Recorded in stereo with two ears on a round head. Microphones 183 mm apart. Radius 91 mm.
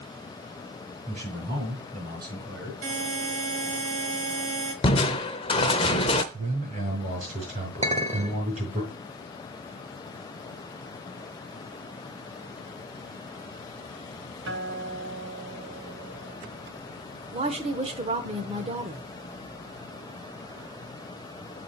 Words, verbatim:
When she went home, the mouse inquired. Then Anne lost his temper and wanted to break. Why should he wish to rob me of my daughter?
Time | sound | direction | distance
1.1 | a man speaking | 40° right (ahead or behind) | 5.5 m
2.8 | a buzzer | 70° right (ahead or behind) | 1.5 m
4.8 | crushing | 25° left (ahead or behind) | 0.6 m
6.3 | a man speaking | 40° right (ahead or behind) | 5.5 m
7.8 | a clink | 30° right (ahead or behind) | 1.2 m
14.4 | a guitar | 60° right (ahead or behind) | 1.8 m
17.3 | a woman speaking | 30° right (ahead or behind) | 0.8 m